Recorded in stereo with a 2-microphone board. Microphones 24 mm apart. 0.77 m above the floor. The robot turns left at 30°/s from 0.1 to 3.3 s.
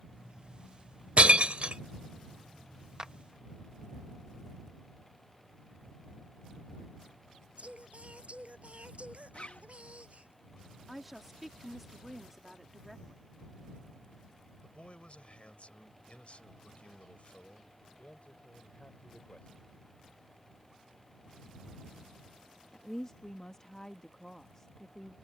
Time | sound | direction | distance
1.2 | breaking glass | 60° right (ahead or behind) | ?
3.0 | a clap | 25° right (ahead or behind) | ?
7.6 | singing | 60° right (ahead or behind) | ?
9.3 | a zipper | 55° left (ahead or behind) | ?
10.9 | a woman speaking | 15° right (ahead or behind) | ?
14.6 | a man speaking | 50° left (ahead or behind) | ?
18.0 | a man speaking | 60° left (ahead or behind) | ?
22.7 | a woman speaking | 25° left (ahead or behind) | ?